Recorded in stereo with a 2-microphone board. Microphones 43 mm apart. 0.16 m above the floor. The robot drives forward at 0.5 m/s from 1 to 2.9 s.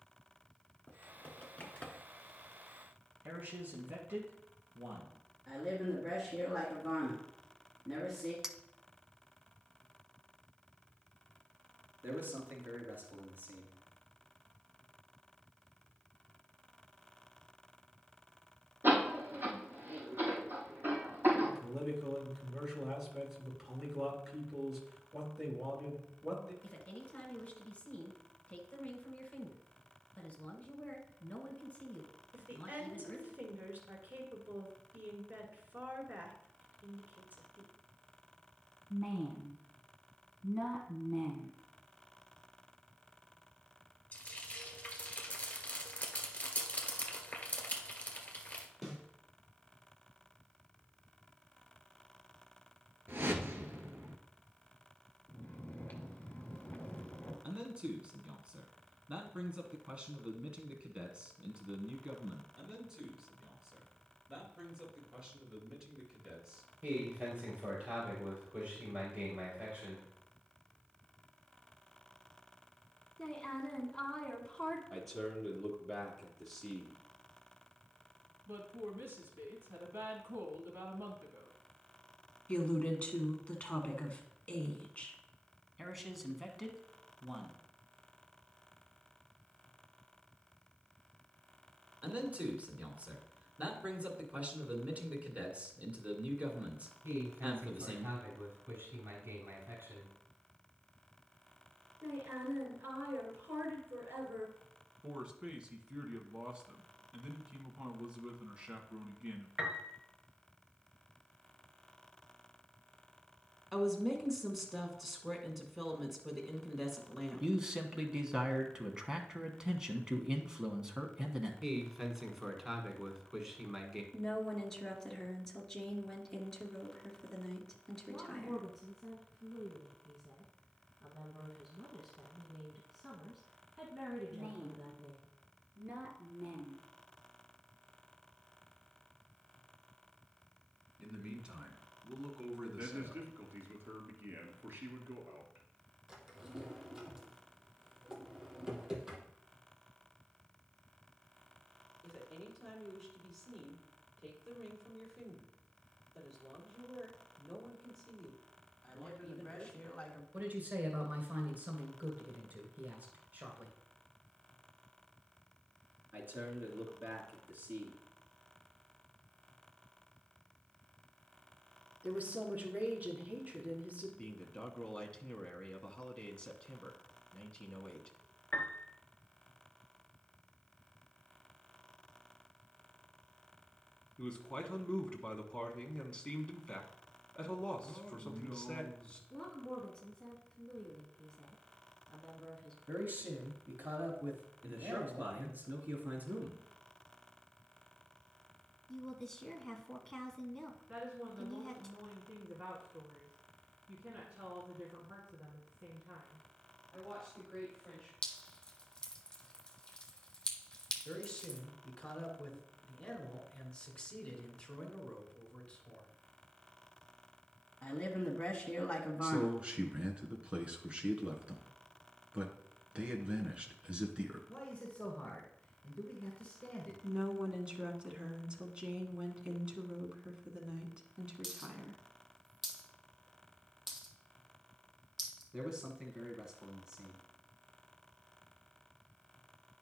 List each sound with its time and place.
0.9 s typing on a keyboard: 40° left (ahead or behind), 1.2 m; by 2.0 s 30° left (ahead or behind), 1.4 m
3.2 s a man speaking: 55° right (ahead or behind), 2.5 m
5.5 s a man speaking: 5° right (ahead or behind), 2.5 m
8.4 s a clink: 10° right (ahead or behind), 0.7 m
12.0 s a man speaking: 60° right (ahead or behind), 2.5 m
18.8 s a door slam: 60° right (ahead or behind), 4 m
21.5 s a man speaking: 10° right (ahead or behind), 3.5 m
26.6 s a woman speaking: 35° left (ahead or behind), 1.6 m
32.3 s a woman speaking: 45° right (ahead or behind), 1.9 m
38.9 s a woman speaking: 10° right (ahead or behind), 1.2 m
44.1 s frying: 35° left (ahead or behind), 1.5 m
48.8 s a snare drum: 5° right (ahead or behind), 4 m
53.1 s a whoosh: 65° right (ahead or behind), 1.2 m
55.3 s snoring: 45° left (ahead or behind), 1.4 m
57.4 s a man speaking: 30° right (ahead or behind), 1.1 m
62.6 s a man speaking: 15° right (ahead or behind), 3.5 m
66.8 s a man speaking: 30° right (ahead or behind), 4 m
73.2 s a woman speaking: 20° left (ahead or behind), 1.8 m
74.9 s a man speaking: centre (ahead or behind), 3.5 m
78.5 s a woman speaking: 65° right (ahead or behind), 3 m
82.5 s a woman speaking: 30° left (ahead or behind), 1.3 m
85.8 s a man speaking: centre (ahead or behind), 1.2 m
92.0 s a man speaking: 35° right (ahead or behind), 2 m
97.0 s a man speaking: 70° right (ahead or behind), 4.5 m
102.0 s a woman speaking: 60° right (ahead or behind), 3.5 m
105.0 s a man speaking: 25° right (ahead or behind), 1.2 m
109.6 s a piano: 20° right (ahead or behind), 1.3 m
113.7 s a woman speaking: centre (ahead or behind), 1.6 m
117.4 s a man speaking: 15° right (ahead or behind), 1.1 m
121.6 s a man speaking: 10° right (ahead or behind), 1.4 m
124.1 s a woman speaking: 10° left (ahead or behind), 2.5 m
128.1 s a woman speaking: 5° right (ahead or behind), 1.6 m
134.3 s a woman speaking: 35° right (ahead or behind), 2.5 m
141.0 s a man speaking: 25° right (ahead or behind), 1.6 m
142.8 s a man speaking: 65° right (ahead or behind), 2 m
146.1 s a drawer: 15° right (ahead or behind), 1.7 m
152.0 s a woman speaking: centre (ahead or behind), 4.5 m
158.8 s a man speaking: 30° left (ahead or behind), 1.6 m
160.3 s a woman speaking: 40° right (ahead or behind), 1.8 m
166.1 s a man speaking: 50° right (ahead or behind), 2 m
172.0 s a woman speaking: 40° right (ahead or behind), 3.5 m
174.2 s a man speaking: 25° left (ahead or behind), 1.1 m
178.5 s a piano: 45° left (ahead or behind), 0.9 m
184.2 s a man speaking: 25° left (ahead or behind), 1.2 m
187.8 s a man speaking: 30° left (ahead or behind), 1.3 m
189.3 s a woman speaking: 20° left (ahead or behind), 3 m
192.9 s a man speaking: 55° right (ahead or behind), 2.5 m
194.6 s a man speaking: 45° right (ahead or behind), 2.5 m
198.9 s a woman speaking: 10° left (ahead or behind), 1.1 m
200.9 s a woman speaking: 35° right (ahead or behind), 2.0 m
206.9 s a woman speaking: 10° left (ahead or behind), 3.5 m
208.2 s dripping: 20° left (ahead or behind), 1.2 m
211.1 s a man speaking: 25° left (ahead or behind), 2 m
217.8 s a man speaking: 25° left (ahead or behind), 1.1 m
219.2 s a man speaking: 30° right (ahead or behind), 1.6 m
224.5 s a man speaking: 30° left (ahead or behind), 1.7 m
227.0 s a woman speaking: 25° right (ahead or behind), 1.3 m
231.4 s a dropped coin: 5° right (ahead or behind), 2 m
235.5 s a man speaking: 20° right (ahead or behind), 1.2 m